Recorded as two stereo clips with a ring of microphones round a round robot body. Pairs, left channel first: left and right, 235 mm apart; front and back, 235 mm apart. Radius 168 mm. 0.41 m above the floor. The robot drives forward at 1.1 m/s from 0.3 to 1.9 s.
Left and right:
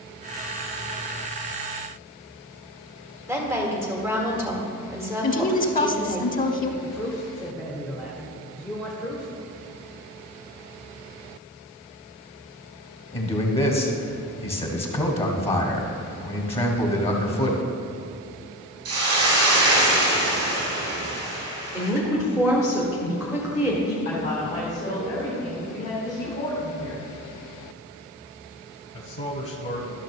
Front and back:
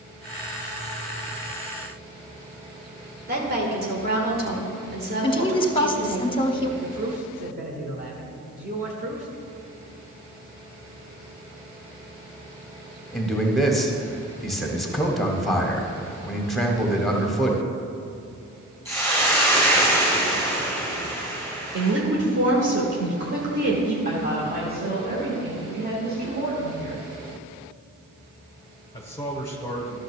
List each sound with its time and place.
3.3 s a woman speaking: 175° right, 1.6 m
5.2 s a woman speaking: 60° left, 1.1 m
6.8 s a man speaking: 160° left, 1.3 m
13.1 s a man speaking: 90° left, 1.4 m
18.9 s a hiss: 90° right, 3.5 m
21.7 s a woman speaking: 175° right, 1.3 m
24.1 s a woman speaking: 135° left, 2.5 m
28.9 s a man speaking: 70° left, 1.2 m